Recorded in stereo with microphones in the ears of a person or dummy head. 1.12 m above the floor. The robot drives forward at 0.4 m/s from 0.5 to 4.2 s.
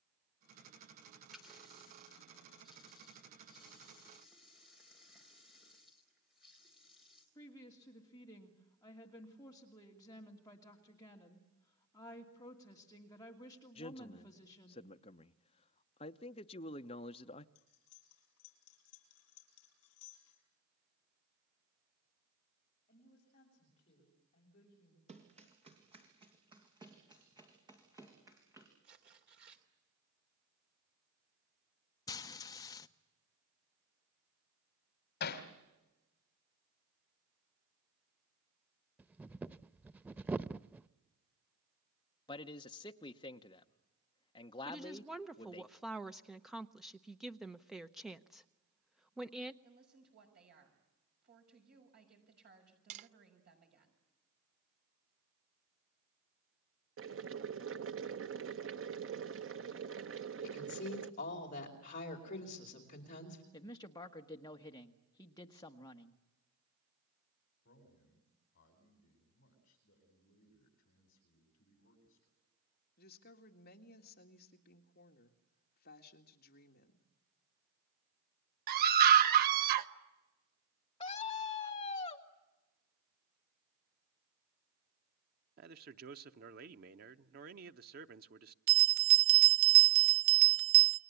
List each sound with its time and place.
1.3 s a running tap: centre (ahead or behind), 2.5 m
7.3 s a woman speaking: 20° left (ahead or behind), 2.5 m
13.8 s a man speaking: 30° left (ahead or behind), 0.7 m
17.6 s cutlery clinking: 75° left (ahead or behind), 6 m
22.9 s a woman speaking: 40° left (ahead or behind), 7 m
25.1 s running footsteps: 35° right (ahead or behind), 2.5 m; by 28.7 s 10° right (ahead or behind), 5.5 m
28.8 s tearing paper: 55° right (ahead or behind), 2.5 m
32.1 s frying: 15° left (ahead or behind), 0.6 m
35.2 s hammering: 60° left (ahead or behind), 2 m
39.0 s breathing: 10° right (ahead or behind), 0.6 m
42.3 s a man speaking: 25° left (ahead or behind), 0.9 m
44.6 s a woman speaking: centre (ahead or behind), 0.8 m
49.6 s a woman speaking: 45° right (ahead or behind), 6.5 m
52.9 s tapping: 45° right (ahead or behind), 0.7 m
57.0 s boiling: 65° right (ahead or behind), 1.0 m
60.4 s a woman speaking: 45° left (ahead or behind), 5 m
63.5 s a man speaking: 20° left (ahead or behind), 1.4 m
67.7 s a man speaking: 50° left (ahead or behind), 8.5 m
73.0 s a woman speaking: 50° left (ahead or behind), 2 m
78.7 s a scream: 55° right (ahead or behind), 1.4 m
81.0 s a scream: 30° left (ahead or behind), 1.8 m
85.6 s a man speaking: 50° right (ahead or behind), 0.9 m
88.7 s a bell: 50° right (ahead or behind), 1.1 m